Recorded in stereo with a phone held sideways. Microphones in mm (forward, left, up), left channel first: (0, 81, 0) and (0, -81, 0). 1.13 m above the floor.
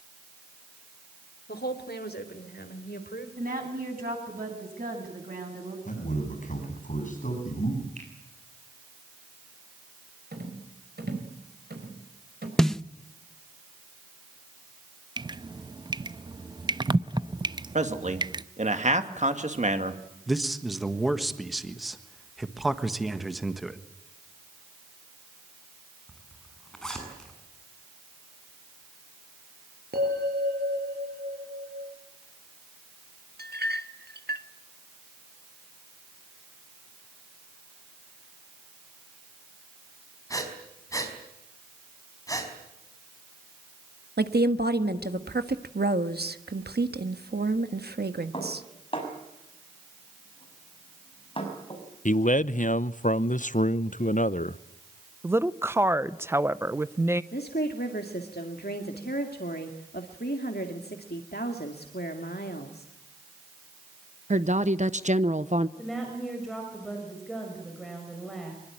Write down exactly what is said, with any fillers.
The whole plan was open to him, and he approved. The mountaineer dropped the butt of his gun to the ground and looked. That would have accounted for his stealthy move. Presently, in a half-conscious manner, this is the worst species. Hypocrisy enters into it. Like the embodiment of a perfect rose, complete in form and fragrance. He led him from this room to another. Little cards, however, with names. This great river system drains a territory of three hundred sixty thousand square miles. Her Dottie Dutch General von. The mountaineer dropped the butt of his gun to the ground and laughed.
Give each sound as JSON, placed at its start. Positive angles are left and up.
{"t": 1.5, "sound": "a woman speaking", "side_deg": 85, "distance_m": 2.5}
{"t": 3.4, "sound": "a woman speaking", "side_deg": -60, "distance_m": 9.0}
{"t": 5.8, "sound": "a man speaking", "side_deg": 50, "distance_m": 8.0}
{"t": 8.0, "sound": "a finger snap", "side_deg": -45, "distance_m": 7.0}
{"t": 10.3, "sound": "a rattle", "side_deg": -85, "distance_m": 5.0}
{"t": 12.6, "sound": "a snare drum", "side_deg": 5, "distance_m": 0.6}
{"t": 15.2, "sound": "dripping", "side_deg": -25, "distance_m": 0.6}
{"t": 17.8, "sound": "a man speaking", "side_deg": -50, "distance_m": 2.0}
{"t": 20.3, "sound": "a man speaking", "side_deg": 0, "distance_m": 1.6}
{"t": 26.1, "sound": "a zipper", "side_deg": 5, "distance_m": 7.5}
{"t": 29.9, "sound": "a bell", "side_deg": -75, "distance_m": 6.0}
{"t": 33.4, "sound": "a clink", "side_deg": -85, "distance_m": 1.4}
{"t": 40.3, "sound": "breathing", "side_deg": 20, "distance_m": 4.5}
{"t": 44.2, "sound": "a woman speaking", "side_deg": -85, "distance_m": 1.3}
{"t": 48.3, "sound": "dishes clattering", "side_deg": 35, "distance_m": 6.5}
{"t": 52.0, "sound": "a man speaking", "side_deg": 55, "distance_m": 0.6}
{"t": 55.2, "sound": "a woman speaking", "side_deg": -15, "distance_m": 0.7}
{"t": 57.3, "sound": "a woman speaking", "side_deg": 85, "distance_m": 2.0}
{"t": 64.3, "sound": "a woman speaking", "side_deg": -45, "distance_m": 0.9}
{"t": 65.8, "sound": "a woman speaking", "side_deg": 0, "distance_m": 6.0}